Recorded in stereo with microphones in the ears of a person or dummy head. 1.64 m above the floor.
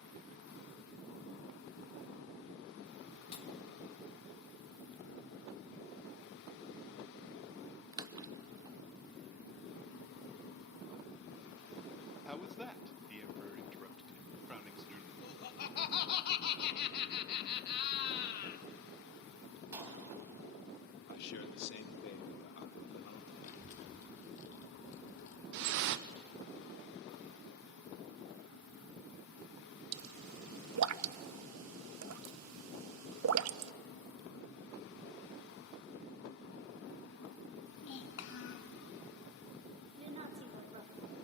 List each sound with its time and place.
3.3 s a pop: 35° left (ahead or behind), 2.0 m
7.9 s a splash: 20° right (ahead or behind), 0.8 m
12.2 s a man speaking: centre (ahead or behind), 0.8 m
15.2 s laughter: 55° left (ahead or behind), 1.0 m
19.7 s breaking glass: 15° right (ahead or behind), 4 m
21.1 s a man speaking: 60° left (ahead or behind), 1.4 m
23.4 s a child speaking: 50° left (ahead or behind), 1.9 m
25.5 s dripping: 65° right (ahead or behind), 0.7 m
29.9 s a pop: 80° right, 0.6 m
37.7 s a child speaking: 70° left (ahead or behind), 1.7 m
39.9 s a woman speaking: 35° right (ahead or behind), 2.5 m